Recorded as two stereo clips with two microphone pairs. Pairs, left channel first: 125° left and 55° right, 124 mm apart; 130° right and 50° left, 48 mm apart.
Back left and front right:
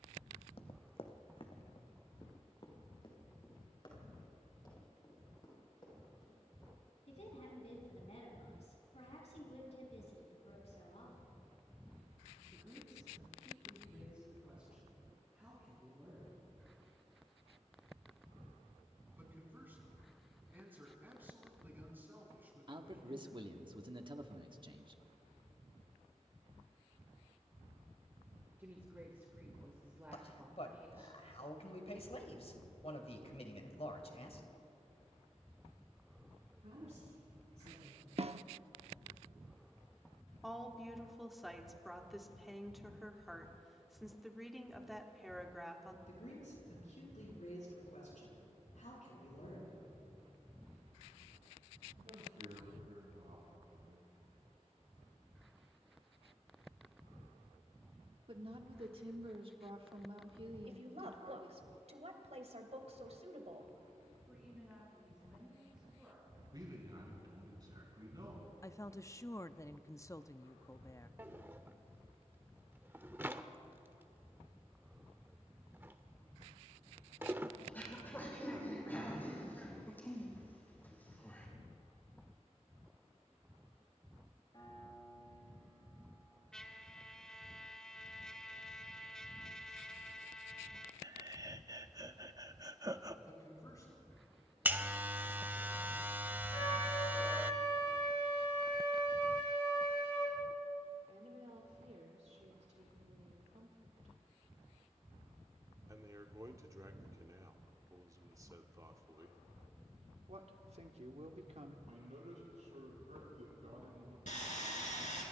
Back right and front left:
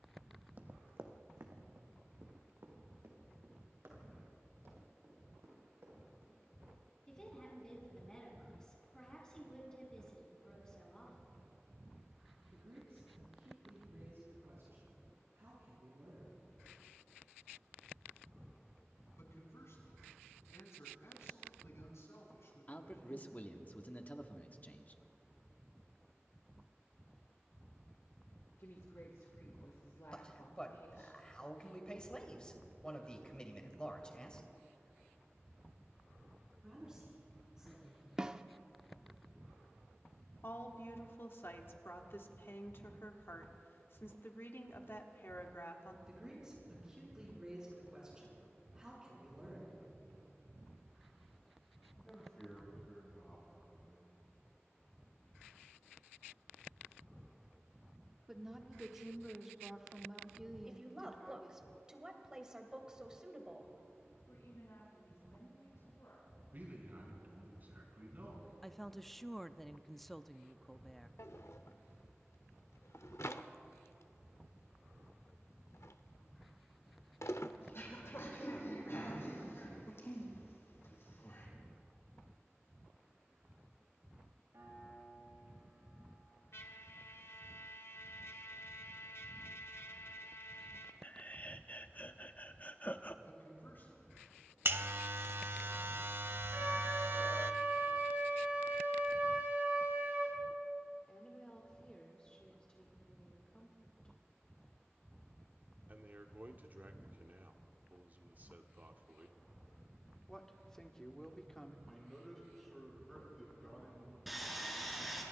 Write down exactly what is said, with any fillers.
If it hadn't been for the meadowmouse, perhaps he wouldn't have visited for so long. The greatest completely begs the question, how can we learn? But conversely, ants are absolutely unselfish with Alfred Rhys Williams was in the telephone exchange. Jimmy's greatest freak was his lack of But, but how can we pay slaves? One of the committeemen at large asked. All beautiful sights brought this pang to her heart since the reading of that paragraph on the greatest acutely raised the question, how can we learn? But not the timbers brought from Mount Gilead. If you love books, to what place are books so suitable? For even after these many years of work. Really, I don't exactly know. I felt assured that in consulting you, Colbert. And they are going to drag the canal, Elizabeth said thoughtfully. What, think you, will become? My mother served her with God in mind.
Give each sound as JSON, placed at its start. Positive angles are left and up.
{"t": 0.6, "sound": "running footsteps", "azimuth_deg": 95, "distance_m": 1.2}
{"t": 7.1, "sound": "a woman speaking", "azimuth_deg": 155, "distance_m": 6.5}
{"t": 12.5, "sound": "a man speaking", "azimuth_deg": 25, "distance_m": 6.5}
{"t": 19.2, "sound": "a man speaking", "azimuth_deg": -130, "distance_m": 6.0}
{"t": 22.7, "sound": "a man speaking", "azimuth_deg": -90, "distance_m": 1.5}
{"t": 28.6, "sound": "a woman speaking", "azimuth_deg": -130, "distance_m": 2.0}
{"t": 30.1, "sound": "a man speaking", "azimuth_deg": 160, "distance_m": 2.5}
{"t": 36.6, "sound": "a woman speaking", "azimuth_deg": -25, "distance_m": 5.0}
{"t": 38.2, "sound": "a snare drum", "azimuth_deg": -25, "distance_m": 0.6}
{"t": 40.4, "sound": "a woman speaking", "azimuth_deg": -145, "distance_m": 1.8}
{"t": 46.1, "sound": "a man speaking", "azimuth_deg": 125, "distance_m": 9.0}
{"t": 52.0, "sound": "a man speaking", "azimuth_deg": -55, "distance_m": 6.5}
{"t": 58.3, "sound": "a woman speaking", "azimuth_deg": -30, "distance_m": 1.9}
{"t": 60.6, "sound": "a woman speaking", "azimuth_deg": -25, "distance_m": 2.5}
{"t": 64.3, "sound": "a woman speaking", "azimuth_deg": -140, "distance_m": 8.5}
{"t": 66.5, "sound": "a man speaking", "azimuth_deg": 0, "distance_m": 6.0}
{"t": 68.6, "sound": "a woman speaking", "azimuth_deg": 145, "distance_m": 0.5}
{"t": 71.2, "sound": "a drawer", "azimuth_deg": -130, "distance_m": 0.8}
{"t": 77.6, "sound": "throat clearing", "azimuth_deg": -160, "distance_m": 4.5}
{"t": 84.5, "sound": "a piano", "azimuth_deg": 75, "distance_m": 9.5}
{"t": 86.5, "sound": "a trumpet", "azimuth_deg": -150, "distance_m": 1.3}
{"t": 91.0, "sound": "laughter", "azimuth_deg": -95, "distance_m": 0.9}
{"t": 93.2, "sound": "a man speaking", "azimuth_deg": -175, "distance_m": 6.5}
{"t": 94.7, "sound": "a buzzer", "azimuth_deg": 20, "distance_m": 0.8}
{"t": 96.5, "sound": "a flute", "azimuth_deg": 85, "distance_m": 6.0}
{"t": 101.1, "sound": "a woman speaking", "azimuth_deg": -65, "distance_m": 2.0}
{"t": 105.9, "sound": "a man speaking", "azimuth_deg": 5, "distance_m": 1.4}
{"t": 110.3, "sound": "a man speaking", "azimuth_deg": -55, "distance_m": 1.6}
{"t": 111.9, "sound": "a man speaking", "azimuth_deg": -45, "distance_m": 9.0}
{"t": 114.3, "sound": "sawing", "azimuth_deg": 135, "distance_m": 3.5}